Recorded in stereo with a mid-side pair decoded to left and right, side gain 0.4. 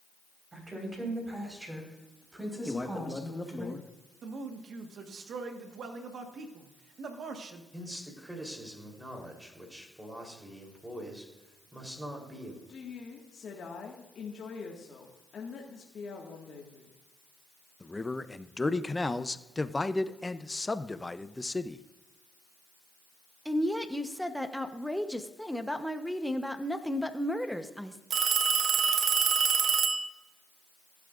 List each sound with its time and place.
0.5 s a woman speaking: 35° right, 4.5 m; by 3.6 s 15° right, 5.5 m
2.6 s a man speaking: 15° left, 1.5 m
4.2 s a man speaking: 65° right, 1.5 m
7.7 s a man speaking: 15° right, 3.5 m
12.7 s a woman speaking: 60° left, 1.8 m
17.8 s a man speaking: 15° left, 0.7 m
23.4 s a woman speaking: straight ahead, 1.0 m
28.1 s a phone ringing: 60° right, 0.8 m